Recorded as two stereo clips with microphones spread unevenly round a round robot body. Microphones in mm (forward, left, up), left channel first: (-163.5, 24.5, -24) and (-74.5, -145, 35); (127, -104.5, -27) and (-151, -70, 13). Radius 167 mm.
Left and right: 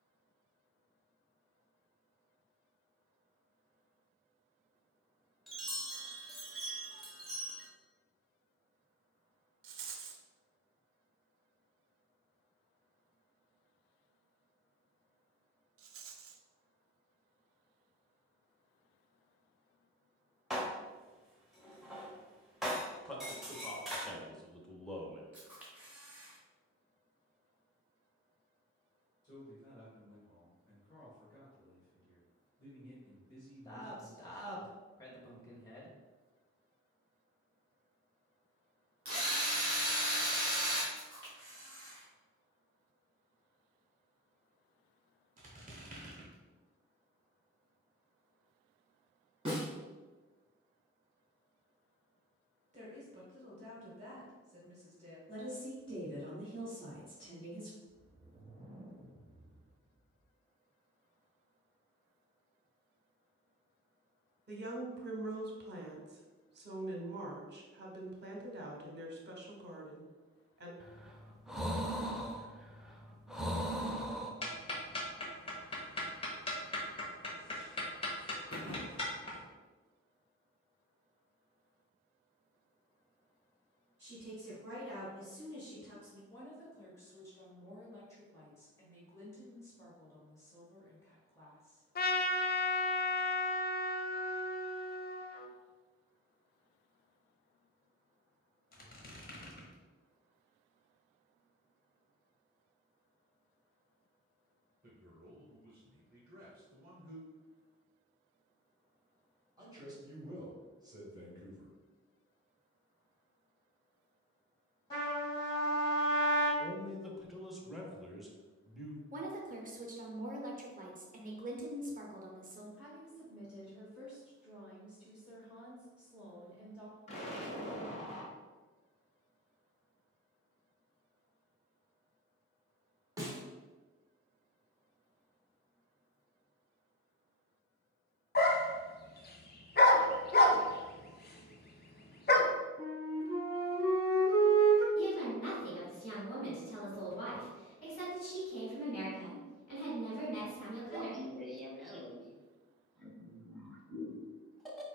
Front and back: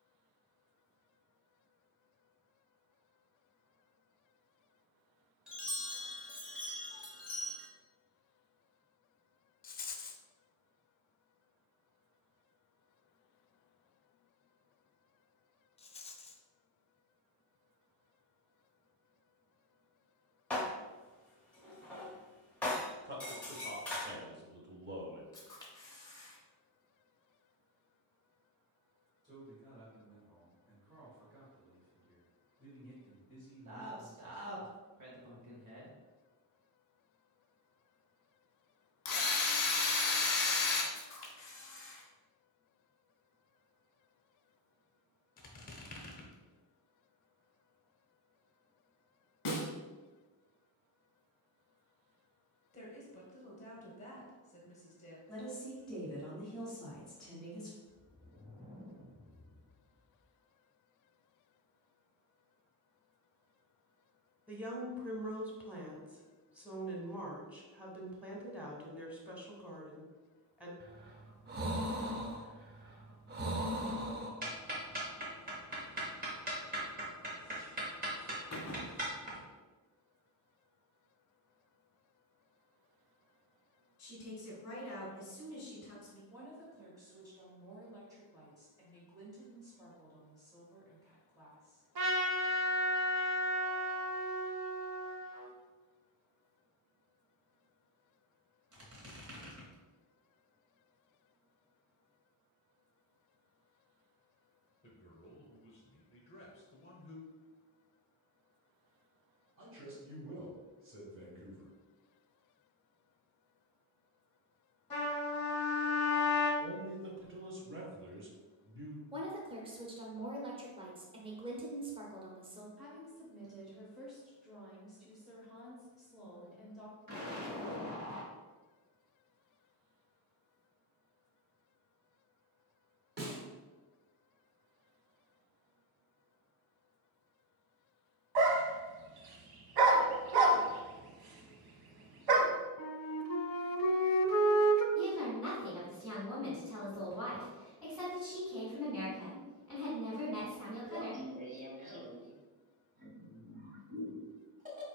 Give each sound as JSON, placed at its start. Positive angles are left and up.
{"t": 5.5, "sound": "a chime", "azimuth_deg": 70, "distance_m": 0.5}
{"t": 9.6, "sound": "a rattle", "azimuth_deg": -75, "distance_m": 0.6}
{"t": 15.8, "sound": "a rattle", "azimuth_deg": -80, "distance_m": 0.6}
{"t": 20.5, "sound": "dishes clattering", "azimuth_deg": 60, "distance_m": 0.5}
{"t": 23.1, "sound": "a man speaking", "azimuth_deg": 160, "distance_m": 1.0}
{"t": 25.3, "sound": "a camera shutter", "azimuth_deg": 45, "distance_m": 0.5}
{"t": 29.2, "sound": "a man speaking", "azimuth_deg": 90, "distance_m": 1.2}
{"t": 33.6, "sound": "a man speaking", "azimuth_deg": 165, "distance_m": 1.1}
{"t": 39.0, "sound": "a drill", "azimuth_deg": 10, "distance_m": 1.2}
{"t": 40.9, "sound": "a camera shutter", "azimuth_deg": 25, "distance_m": 1.4}
{"t": 45.4, "sound": "a squeak", "azimuth_deg": 0, "distance_m": 0.8}
{"t": 49.5, "sound": "a snare drum", "azimuth_deg": 10, "distance_m": 1.3}
{"t": 52.7, "sound": "a woman speaking", "azimuth_deg": 0, "distance_m": 1.2}
{"t": 55.3, "sound": "a woman speaking", "azimuth_deg": 75, "distance_m": 1.8}
{"t": 57.9, "sound": "a whoosh", "azimuth_deg": -120, "distance_m": 2.0}
{"t": 64.5, "sound": "a woman speaking", "azimuth_deg": -95, "distance_m": 1.2}
{"t": 70.8, "sound": "breathing", "azimuth_deg": 165, "distance_m": 0.5}
{"t": 74.4, "sound": "ticking", "azimuth_deg": 110, "distance_m": 0.8}
{"t": 78.5, "sound": "a thud", "azimuth_deg": 55, "distance_m": 0.7}
{"t": 84.0, "sound": "a woman speaking", "azimuth_deg": 15, "distance_m": 1.7}
{"t": 86.3, "sound": "a woman speaking", "azimuth_deg": 90, "distance_m": 1.3}
{"t": 92.0, "sound": "a trumpet", "azimuth_deg": 140, "distance_m": 0.5}
{"t": 98.7, "sound": "a squeak", "azimuth_deg": 125, "distance_m": 1.0}
{"t": 104.8, "sound": "a man speaking", "azimuth_deg": -25, "distance_m": 0.9}
{"t": 109.6, "sound": "a man speaking", "azimuth_deg": -145, "distance_m": 1.7}
{"t": 114.9, "sound": "a trumpet", "azimuth_deg": 65, "distance_m": 2.0}
{"t": 116.6, "sound": "a man speaking", "azimuth_deg": 175, "distance_m": 1.1}
{"t": 119.1, "sound": "a woman speaking", "azimuth_deg": -115, "distance_m": 0.9}
{"t": 122.8, "sound": "a woman speaking", "azimuth_deg": 65, "distance_m": 0.8}
{"t": 127.1, "sound": "an explosion", "azimuth_deg": 115, "distance_m": 1.1}
{"t": 133.2, "sound": "a snare drum", "azimuth_deg": -155, "distance_m": 1.5}
{"t": 138.3, "sound": "a dog barking", "azimuth_deg": 160, "distance_m": 0.8}
{"t": 142.8, "sound": "a flute", "azimuth_deg": -25, "distance_m": 0.6}
{"t": 144.9, "sound": "a woman speaking", "azimuth_deg": 80, "distance_m": 1.9}
{"t": 150.9, "sound": "laughter", "azimuth_deg": 135, "distance_m": 0.8}